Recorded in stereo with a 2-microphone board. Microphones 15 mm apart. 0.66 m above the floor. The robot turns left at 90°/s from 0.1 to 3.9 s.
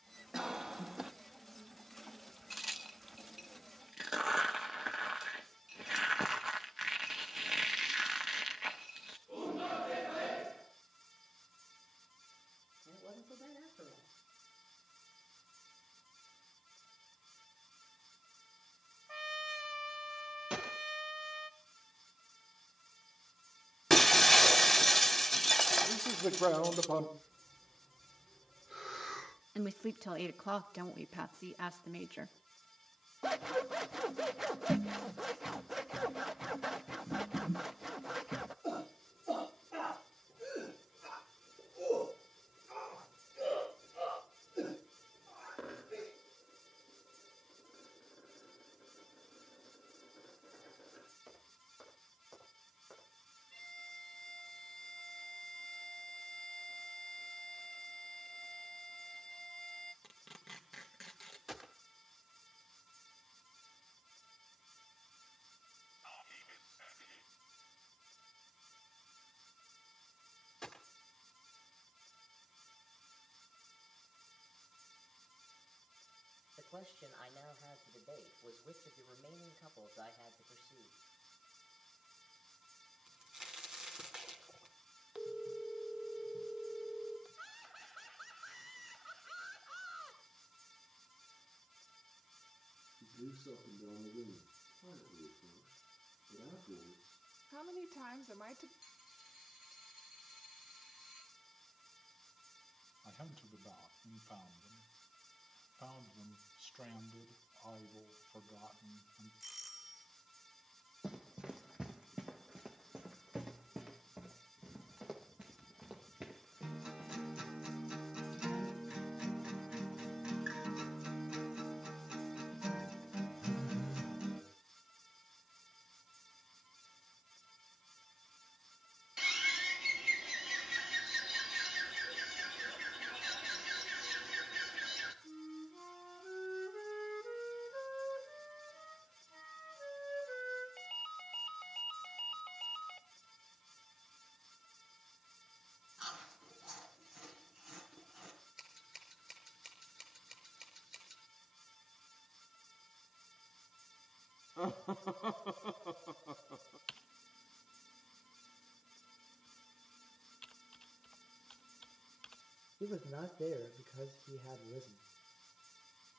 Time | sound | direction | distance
0.3 | a cough | 50° right | 0.6 m
2.5 | a crack | 10° left | 1.3 m
9.3 | a shout | 70° right (ahead or behind) | 5.5 m
12.8 | a man speaking | 60° right (ahead or behind) | 8.5 m
19.1 | a trumpet | 35° right (ahead or behind) | 1.3 m
20.5 | a gunshot | 80° right | 3 m
23.9 | breaking glass | 15° left (ahead or behind) | 1.0 m
25.9 | a man speaking | centre (ahead or behind) | 2 m
27.2 | breathing | 45° right (ahead or behind) | 9 m
29.6 | a woman speaking | 5° right (ahead or behind) | 1.0 m
33.2 | scissors | 20° right (ahead or behind) | 0.7 m
38.6 | a shout | 45° right (ahead or behind) | 9.5 m
45.6 | a dropped coin | 55° right (ahead or behind) | 9 m
51.3 | footsteps | 75° right (ahead or behind) | 10 m
53.5 | a violin | 30° left (ahead or behind) | 0.9 m
60.0 | tearing paper | 5° right (ahead or behind) | 1.8 m
61.5 | a gunshot | 20° right (ahead or behind) | 1.6 m
66.0 | whispering | 30° left (ahead or behind) | 0.9 m
70.6 | a gunshot | 30° left (ahead or behind) | 1.6 m
76.6 | a man speaking | 75° right (ahead or behind) | 3 m
83.1 | a crack | 60° right (ahead or behind) | 4 m
85.2 | a phone ringing | 65° right (ahead or behind) | 0.8 m
87.4 | laughter | 20° right (ahead or behind) | 4 m
93.0 | a man speaking | 65° right (ahead or behind) | 6.5 m
97.5 | a woman speaking | 15° right (ahead or behind) | 1.4 m
98.8 | a dropped coin | 50° right (ahead or behind) | 6 m
103.0 | a man speaking | 45° right (ahead or behind) | 4 m
109.4 | a doorbell | 10° right (ahead or behind) | 3.5 m
111.0 | running footsteps | 55° right (ahead or behind) | 1.2 m
116.6 | a guitar | 80° right | 3.5 m
123.4 | a phone buzzing | 30° right (ahead or behind) | 5 m
129.2 | a bird | 40° right (ahead or behind) | 2 m
135.2 | a flute | 60° right (ahead or behind) | 6.5 m
140.8 | a ringtone | 45° left (ahead or behind) | 1.2 m
146.0 | chewing | 55° right (ahead or behind) | 4 m
148.6 | scissors | 35° right (ahead or behind) | 5 m
154.6 | laughter | 35° left (ahead or behind) | 1.1 m
156.9 | typing on a keyboard | 40° left (ahead or behind) | 0.6 m
162.8 | a man speaking | 75° right (ahead or behind) | 1.7 m